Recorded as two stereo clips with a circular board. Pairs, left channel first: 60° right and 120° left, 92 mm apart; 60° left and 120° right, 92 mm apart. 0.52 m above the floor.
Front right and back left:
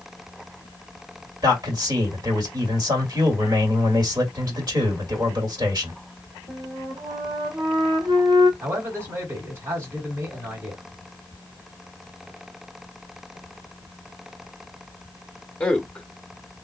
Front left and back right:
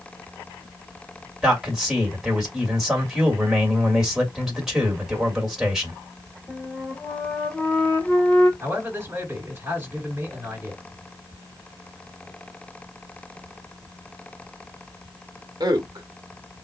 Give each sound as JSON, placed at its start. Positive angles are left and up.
{"t": 1.4, "sound": "a man speaking", "azimuth_deg": 155, "distance_m": 2.0}
{"t": 6.5, "sound": "a flute", "azimuth_deg": 125, "distance_m": 1.6}
{"t": 8.6, "sound": "a man speaking", "azimuth_deg": 170, "distance_m": 2.0}
{"t": 15.6, "sound": "a man speaking", "azimuth_deg": -135, "distance_m": 1.1}